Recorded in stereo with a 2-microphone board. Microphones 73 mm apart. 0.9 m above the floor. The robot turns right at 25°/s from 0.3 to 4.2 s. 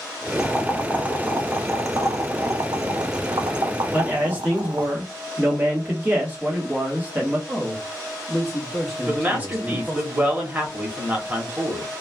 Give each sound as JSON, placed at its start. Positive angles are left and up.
{"t": 0.4, "sound": "boiling", "side_deg": -5, "distance_m": 0.6}
{"t": 3.9, "sound": "a man speaking", "side_deg": -30, "distance_m": 1.4}
{"t": 7.5, "sound": "a man speaking", "side_deg": 5, "distance_m": 0.8}
{"t": 9.1, "sound": "a man speaking", "side_deg": -20, "distance_m": 1.0}